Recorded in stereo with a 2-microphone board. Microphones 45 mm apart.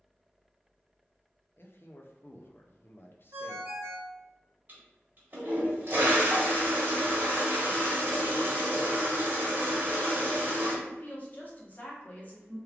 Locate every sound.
1.6 s a man speaking: 50° left (ahead or behind), 0.5 m
3.3 s a ringtone: 60° right (ahead or behind), 0.6 m
4.7 s a toilet flushing: 40° right (ahead or behind), 1.2 m
10.8 s a woman speaking: 35° left (ahead or behind), 1.0 m